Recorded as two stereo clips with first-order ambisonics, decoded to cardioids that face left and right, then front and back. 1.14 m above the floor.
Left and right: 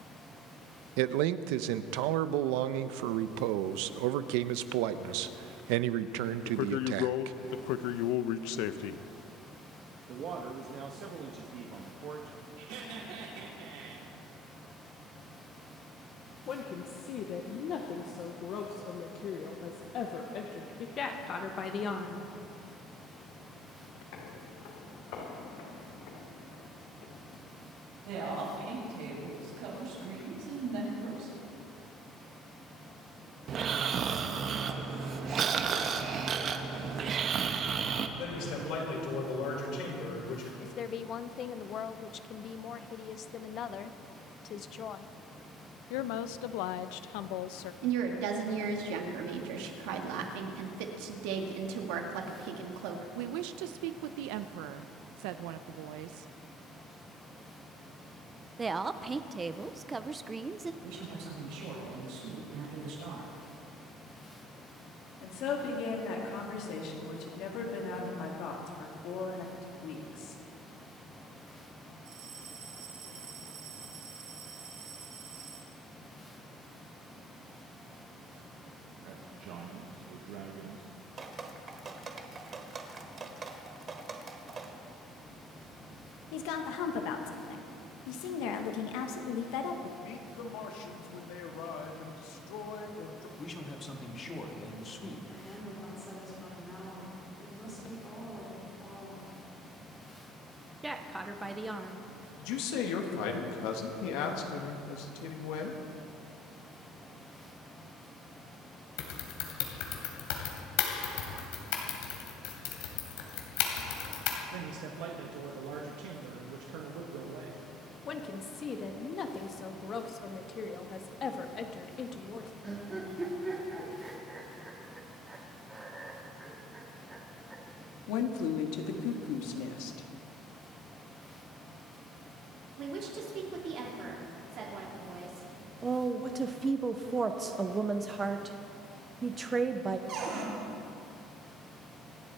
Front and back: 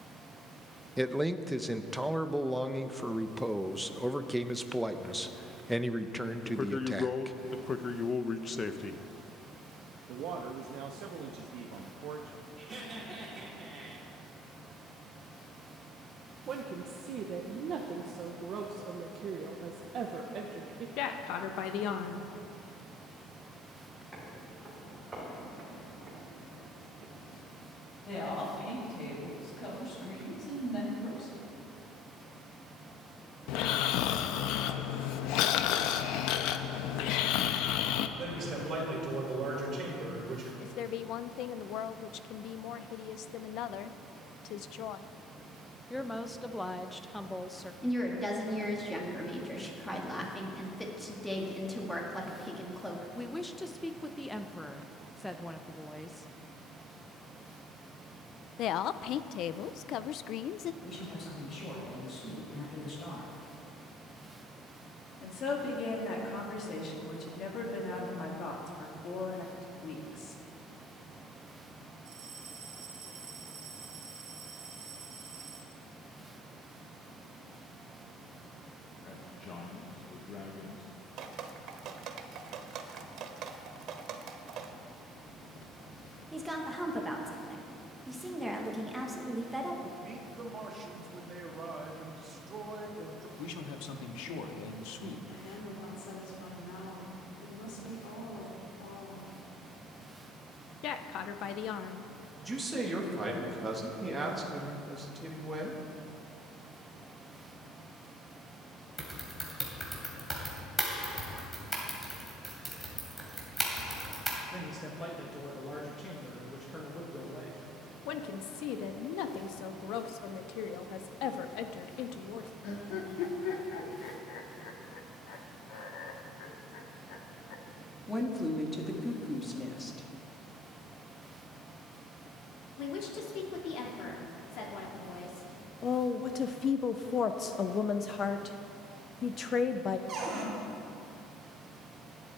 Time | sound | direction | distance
1.0 | a man speaking | 90° right | 0.6 m
6.5 | a man speaking | 75° left | 0.7 m
10.1 | a man speaking | 140° right | 1.1 m
12.6 | laughter | 105° right | 4 m
16.5 | a woman speaking | 130° left | 1.1 m
21.0 | a woman speaking | 30° left | 1.3 m
24.1 | footsteps | 90° left | 5 m
28.1 | a woman speaking | 65° right | 7 m
33.5 | snoring | 30° right | 0.8 m
38.2 | a man speaking | 120° left | 5 m
40.6 | a woman speaking | 35° left | 0.6 m
45.9 | a woman speaking | 85° left | 0.7 m
47.8 | a woman speaking | 85° right | 1.9 m
53.1 | a woman speaking | 85° right | 0.5 m
58.6 | a woman speaking | 20° right | 0.5 m
60.8 | a man speaking | 65° right | 5.5 m
65.2 | a woman speaking | 55° left | 2.5 m
72.0 | a bell | 130° right | 4 m
79.0 | a man speaking | 65° right | 1.5 m
81.2 | dripping | 150° right | 1.2 m
84.9 | knocking | 40° left | 6.5 m
86.3 | a woman speaking | 95° left | 1.3 m
90.0 | a man speaking | 110° left | 2 m
93.4 | a man speaking | 20° left | 1.7 m
95.3 | a woman speaking | 10° left | 3.5 m
100.8 | a woman speaking | 10° right | 0.8 m
102.4 | a man speaking | 100° left | 1.8 m
109.0 | typing on a keyboard | 90° left | 2.5 m
114.5 | a man speaking | 75° right | 1.5 m
118.0 | a woman speaking | 25° left | 1.2 m
122.6 | laughter | 15° right | 2.5 m
128.1 | a woman speaking | 85° left | 1.9 m
132.8 | a woman speaking | 40° right | 3 m
135.8 | a woman speaking | 35° right | 0.6 m
140.1 | a cupboard door | 125° right | 4 m